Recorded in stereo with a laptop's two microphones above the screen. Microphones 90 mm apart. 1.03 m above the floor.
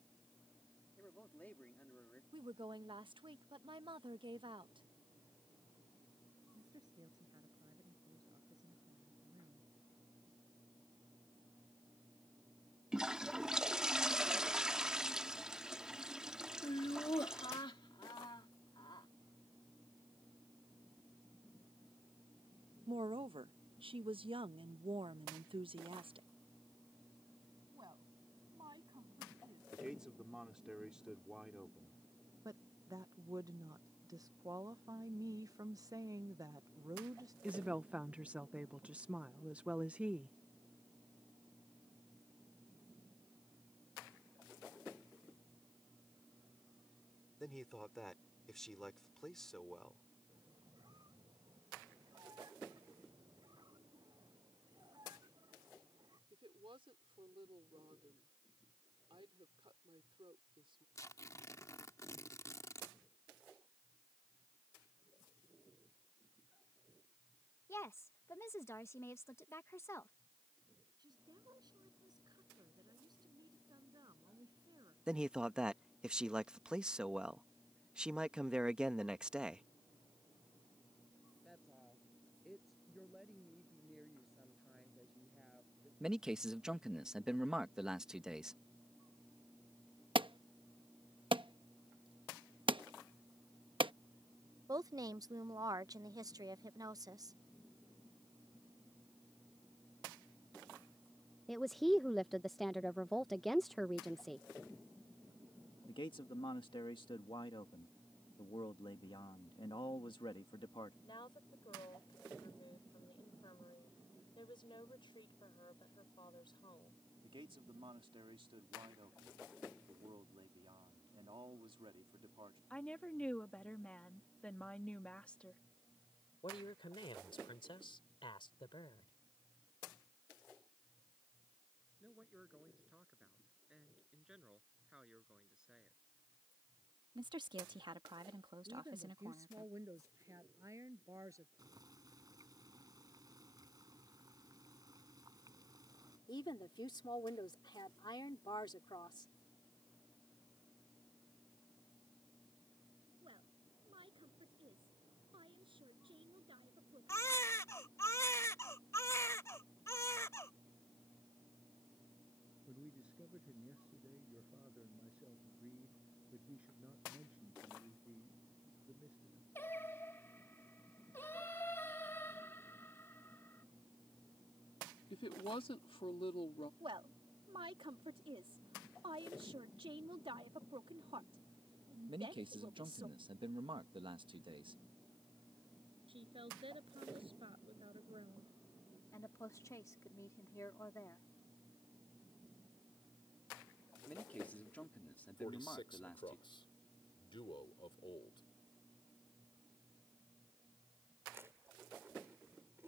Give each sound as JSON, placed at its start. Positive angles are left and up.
{"t": 1.0, "sound": "a man speaking", "side_deg": 20}
{"t": 2.3, "sound": "a woman speaking", "side_deg": -65}
{"t": 6.5, "sound": "a woman speaking", "side_deg": -50}
{"t": 12.9, "sound": "a toilet flushing", "side_deg": -10}
{"t": 16.6, "sound": "laughter", "side_deg": 65}
{"t": 22.9, "sound": "a woman speaking", "side_deg": -80}
{"t": 27.7, "sound": "a woman speaking", "side_deg": -55}
{"t": 29.7, "sound": "a man speaking", "side_deg": -10}
{"t": 32.5, "sound": "a woman speaking", "side_deg": -40}
{"t": 37.4, "sound": "a woman speaking", "side_deg": -15}
{"t": 47.4, "sound": "a man speaking", "side_deg": 5}
{"t": 50.3, "sound": "a squeak", "side_deg": -50}
{"t": 56.3, "sound": "a woman speaking", "side_deg": -75}
{"t": 61.0, "sound": "tearing paper", "side_deg": 35}
{"t": 67.7, "sound": "a woman speaking", "side_deg": 30}
{"t": 71.0, "sound": "a woman speaking", "side_deg": -50}
{"t": 75.1, "sound": "a man speaking", "side_deg": -10}
{"t": 81.5, "sound": "a woman speaking", "side_deg": 0}
{"t": 86.0, "sound": "a man speaking", "side_deg": -5}
{"t": 90.2, "sound": "an alarm", "side_deg": -70}
{"t": 94.7, "sound": "a woman speaking", "side_deg": -45}
{"t": 101.5, "sound": "a woman speaking", "side_deg": 0}
{"t": 105.9, "sound": "a man speaking", "side_deg": 65}
{"t": 111.0, "sound": "a woman speaking", "side_deg": 65}
{"t": 117.2, "sound": "a man speaking", "side_deg": -75}
{"t": 122.7, "sound": "a woman speaking", "side_deg": 15}
{"t": 126.4, "sound": "a woman speaking", "side_deg": 70}
{"t": 132.0, "sound": "a man speaking", "side_deg": -10}
{"t": 137.2, "sound": "a woman speaking", "side_deg": -60}
{"t": 138.7, "sound": "a woman speaking", "side_deg": -35}
{"t": 141.6, "sound": "boiling", "side_deg": -45}
{"t": 146.3, "sound": "a woman speaking", "side_deg": 55}
{"t": 153.2, "sound": "a woman speaking", "side_deg": -70}
{"t": 157.1, "sound": "a baby crying", "side_deg": 35}
{"t": 162.7, "sound": "a man speaking", "side_deg": -15}
{"t": 169.6, "sound": "singing", "side_deg": 25}
{"t": 175.1, "sound": "a woman speaking", "side_deg": 80}
{"t": 176.8, "sound": "a woman speaking", "side_deg": -75}
{"t": 182.1, "sound": "a man speaking", "side_deg": -70}
{"t": 186.1, "sound": "a woman speaking", "side_deg": -90}
{"t": 189.1, "sound": "a woman speaking", "side_deg": 35}
{"t": 194.1, "sound": "a man speaking", "side_deg": 20}
{"t": 195.4, "sound": "a man speaking", "side_deg": 70}
{"t": 201.3, "sound": "chewing", "side_deg": -30}